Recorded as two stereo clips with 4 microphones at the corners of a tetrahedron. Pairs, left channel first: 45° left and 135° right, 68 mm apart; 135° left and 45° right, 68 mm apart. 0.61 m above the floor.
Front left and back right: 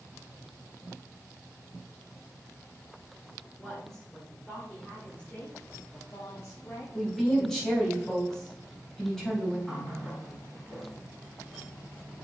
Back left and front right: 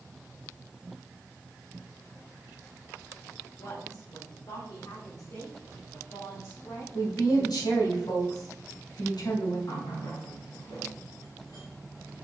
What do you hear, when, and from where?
3.6 s a woman speaking: 135° left, 2.5 m; by 6.8 s 90° left, 4 m
6.9 s a woman speaking: 130° left, 3.5 m
9.7 s a running tap: 125° left, 4 m